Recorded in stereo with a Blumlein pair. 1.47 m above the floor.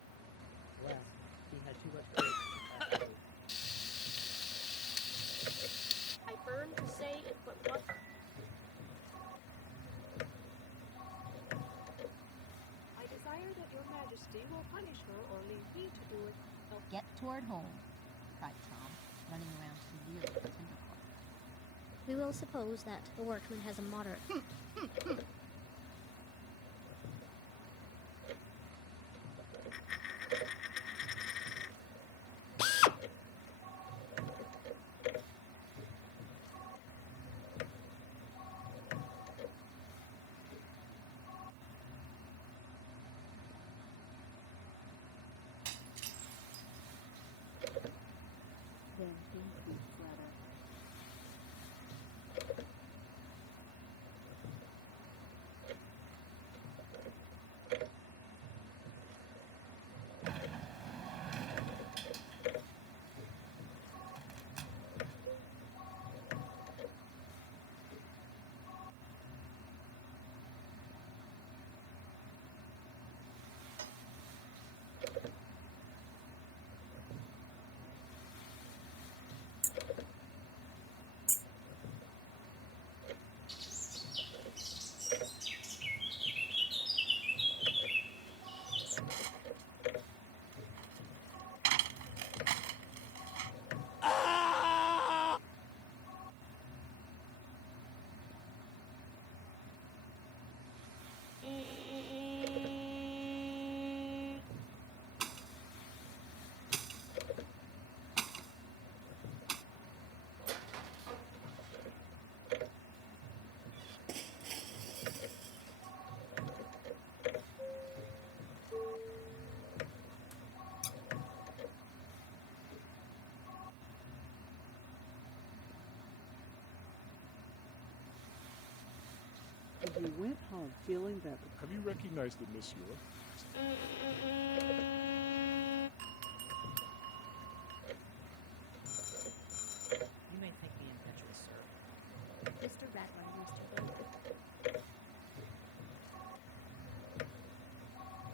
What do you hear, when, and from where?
0.8 s a man speaking: 70° left; by 3.2 s 50° left
2.2 s a cough: 15° left
3.5 s frying: 20° left
6.3 s a woman speaking: straight ahead
7.9 s a piano: 25° right
13.0 s a woman speaking: 55° left
16.9 s a woman speaking: 15° right
22.1 s a woman speaking: 15° left
24.3 s laughter: 25° right
29.7 s a dropped coin: 25° left
32.6 s a drill: 40° left
45.6 s breaking glass: 50° right
48.9 s a woman speaking: 60° left
60.2 s a sliding door: 25° right
65.3 s a cowbell: 65° right
73.8 s a cowbell: 65° right
79.6 s hammering: 5° right
83.5 s a bird: straight ahead
89.1 s dishes clattering: 50° right
94.0 s a scream: 25° left
101.4 s a violin: 15° right
105.2 s a pop: 25° right
110.4 s a squeak: 40° right
114.1 s breaking glass: 35° right
117.6 s a chime: 5° left
120.8 s scissors: 35° left
129.8 s a woman speaking: 5° right
131.6 s a man speaking: 20° left
133.5 s a violin: 60° left
136.0 s a doorbell: 50° right
138.8 s a phone ringing: 35° left
140.3 s a man speaking: 60° right
142.6 s a woman speaking: 60° left